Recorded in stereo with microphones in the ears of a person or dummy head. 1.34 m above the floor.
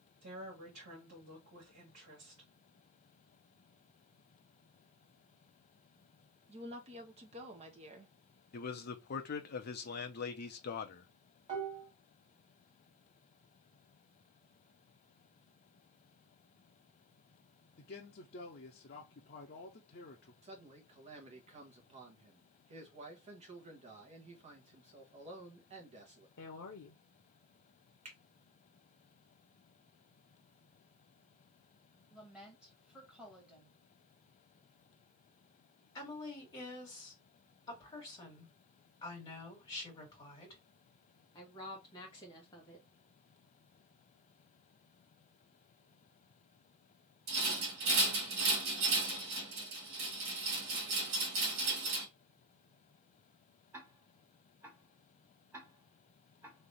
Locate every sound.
0.2 s a woman speaking: 55° right (ahead or behind), 1.8 m
6.5 s a woman speaking: 30° right (ahead or behind), 0.7 m
8.5 s a man speaking: 50° left (ahead or behind), 0.7 m
11.5 s dishes clattering: 30° right (ahead or behind), 2.0 m
17.8 s a man speaking: 45° left (ahead or behind), 0.7 m
20.4 s a man speaking: 30° right (ahead or behind), 1.2 m
26.4 s a woman speaking: 65° left (ahead or behind), 0.7 m
28.1 s a finger snap: 35° right (ahead or behind), 1.8 m
32.1 s a woman speaking: 5° left (ahead or behind), 1.9 m
36.0 s a woman speaking: 25° left (ahead or behind), 2 m
41.4 s a woman speaking: 25° left (ahead or behind), 1.5 m
47.3 s a rattle: 50° right (ahead or behind), 1.9 m
53.7 s ticking: 5° right (ahead or behind), 0.8 m